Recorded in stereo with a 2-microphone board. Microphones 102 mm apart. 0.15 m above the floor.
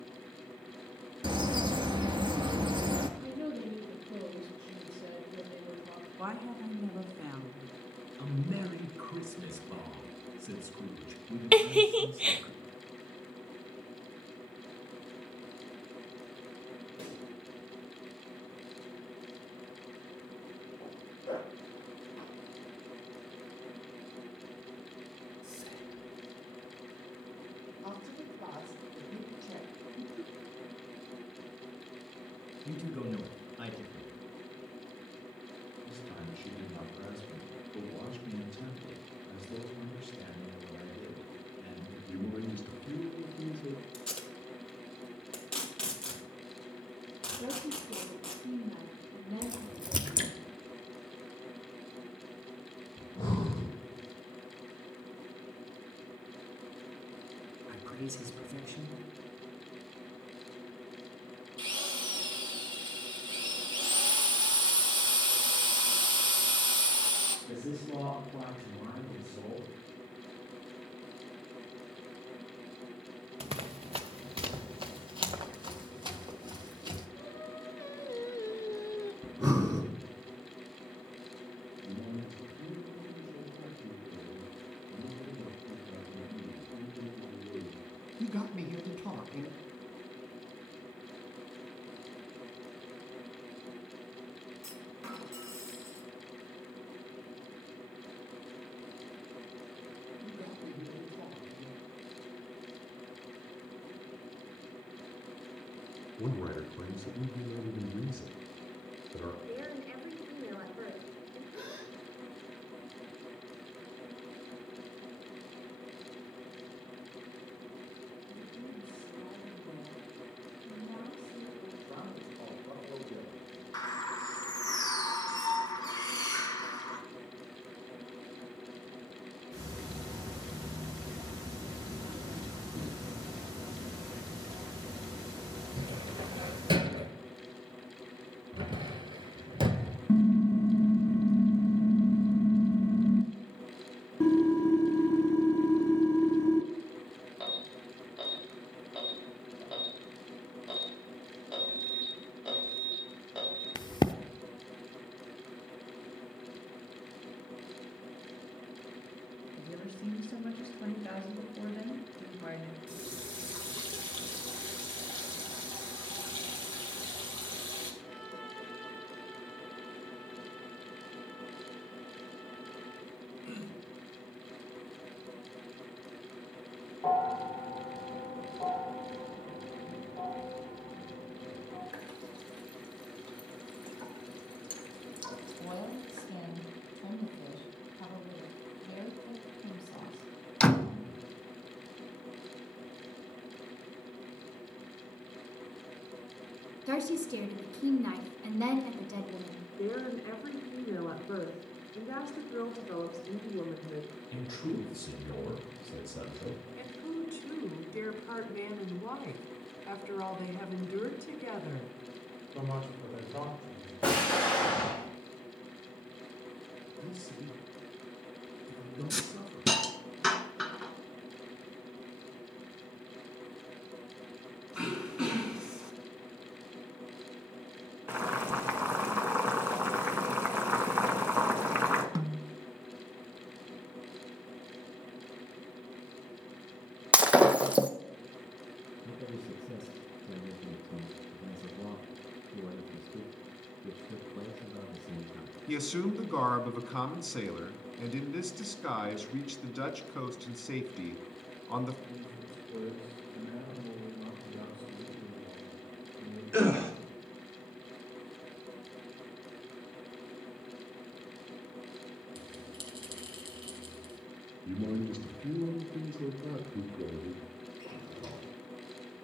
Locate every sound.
1.2 s a bird: 55° right (ahead or behind), 1.0 m
3.2 s a woman speaking: 55° right (ahead or behind), 2.5 m
6.2 s a woman speaking: 30° right (ahead or behind), 1.2 m
8.2 s a man speaking: 30° right (ahead or behind), 1.9 m
11.5 s a giggle: 10° right (ahead or behind), 0.6 m
17.0 s a pop: 65° right (ahead or behind), 5.5 m
20.8 s a zipper: 55° left (ahead or behind), 4.5 m
25.4 s whispering: 55° right (ahead or behind), 6.5 m
27.8 s a woman speaking: 45° right (ahead or behind), 5.5 m
30.0 s laughter: 35° right (ahead or behind), 6 m
32.6 s a man speaking: 15° right (ahead or behind), 2.0 m
35.9 s a man speaking: centre (ahead or behind), 4.5 m
42.1 s a man speaking: 20° left (ahead or behind), 2.5 m
43.9 s tape being pulled: 10° left (ahead or behind), 2.5 m
47.4 s a woman speaking: 60° right (ahead or behind), 3 m
49.4 s a crack: 50° right (ahead or behind), 1.6 m
53.0 s breathing: 40° left (ahead or behind), 6.5 m
57.7 s a man speaking: 30° right (ahead or behind), 1.9 m
61.6 s a drill: 60° right (ahead or behind), 1.6 m
67.5 s a man speaking: 5° right (ahead or behind), 6 m
73.4 s running footsteps: 80° right, 0.8 m; by 77.0 s 50° right (ahead or behind), 2.5 m
77.2 s singing: 35° left (ahead or behind), 0.5 m
79.2 s breathing: 40° right (ahead or behind), 1.7 m
81.8 s a man speaking: 40° right (ahead or behind), 4.5 m
88.2 s a man speaking: 15° right (ahead or behind), 1.1 m
94.6 s a clunk: 35° right (ahead or behind), 1.8 m
100.2 s a man speaking: 70° right (ahead or behind), 5 m
106.2 s a man speaking: 30° left (ahead or behind), 1.3 m
109.5 s a woman speaking: 35° right (ahead or behind), 2 m
111.5 s a gasp: 20° right (ahead or behind), 3 m
118.2 s a woman speaking: 15° left (ahead or behind), 3.5 m
121.8 s a man speaking: 45° right (ahead or behind), 4.5 m
123.7 s a bird: 40° left (ahead or behind), 1.9 m
129.5 s ticking: 45° right (ahead or behind), 6.5 m
135.8 s a cupboard door: 60° right (ahead or behind), 0.8 m
140.1 s typing on a keyboard: 25° left (ahead or behind), 0.9 m
147.4 s an alarm: 10° right (ahead or behind), 5 m
153.8 s a crack: 55° left (ahead or behind), 0.5 m
159.6 s a woman speaking: 15° left (ahead or behind), 3 m
162.9 s a running tap: 60° right (ahead or behind), 2 m
168.0 s a violin: 5° right (ahead or behind), 5.5 m
173.4 s throat clearing: 85° right, 2.5 m
177.0 s a bell: 30° left (ahead or behind), 6.5 m
181.9 s a running tap: 55° right (ahead or behind), 1.5 m
185.6 s a woman speaking: 45° left (ahead or behind), 4 m
190.6 s a door slam: 10° left (ahead or behind), 1.3 m
196.9 s a woman speaking: 40° right (ahead or behind), 1.7 m
199.8 s a woman speaking: 35° left (ahead or behind), 1.4 m
204.3 s a man speaking: 40° left (ahead or behind), 6 m
206.8 s a woman speaking: 25° left (ahead or behind), 1.4 m
212.5 s a man speaking: 10° right (ahead or behind), 4.5 m
214.0 s an explosion: 15° left (ahead or behind), 3.5 m
217.0 s a man speaking: 45° right (ahead or behind), 2.5 m
219.1 s a hiss: 5° right (ahead or behind), 1.4 m
224.7 s throat clearing: 10° right (ahead or behind), 1.6 m
228.1 s boiling: 20° right (ahead or behind), 1.2 m
232.2 s a snare drum: 40° right (ahead or behind), 0.6 m
237.1 s breaking glass: 15° right (ahead or behind), 0.8 m
239.0 s a man speaking: 15° right (ahead or behind), 1.9 m
245.7 s a man speaking: centre (ahead or behind), 1.1 m
252.1 s a man speaking: 75° right (ahead or behind), 7 m
256.5 s a gasp: 25° right (ahead or behind), 1.7 m
262.4 s a bell: 60° right (ahead or behind), 1.7 m
264.6 s a man speaking: 60° right (ahead or behind), 3.5 m
267.8 s a drawer: 55° right (ahead or behind), 2.0 m